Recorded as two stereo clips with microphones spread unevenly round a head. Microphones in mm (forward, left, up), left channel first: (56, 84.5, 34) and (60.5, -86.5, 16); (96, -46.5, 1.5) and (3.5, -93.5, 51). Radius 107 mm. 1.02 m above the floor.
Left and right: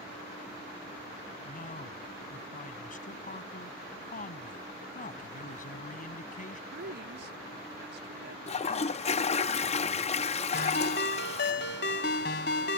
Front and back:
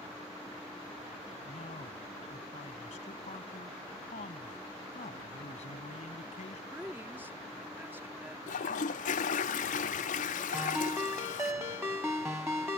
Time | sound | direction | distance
1.4 | a man speaking | 55° left | ?
6.7 | a woman speaking | 75° right | ?
8.5 | a toilet flushing | 45° left | ?
10.5 | a ringtone | 135° left | ?